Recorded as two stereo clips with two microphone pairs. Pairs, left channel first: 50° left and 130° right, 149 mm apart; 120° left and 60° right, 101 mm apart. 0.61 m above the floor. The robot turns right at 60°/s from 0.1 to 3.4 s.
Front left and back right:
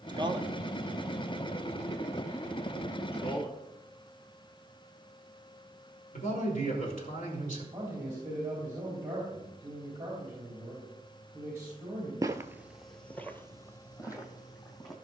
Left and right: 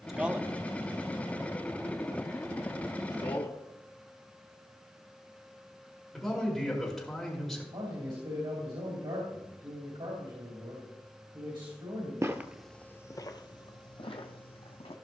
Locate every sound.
0.1 s a man speaking: 140° right, 0.6 m; by 0.5 s 115° right, 0.6 m
3.1 s a man speaking: 85° left, 1.1 m; by 3.6 s 100° left, 1.1 m
6.1 s a man speaking: 30° left, 2.5 m
7.7 s a man speaking: 65° right, 3 m
12.2 s footsteps: 85° right, 0.7 m; by 14.9 s 115° left, 1.9 m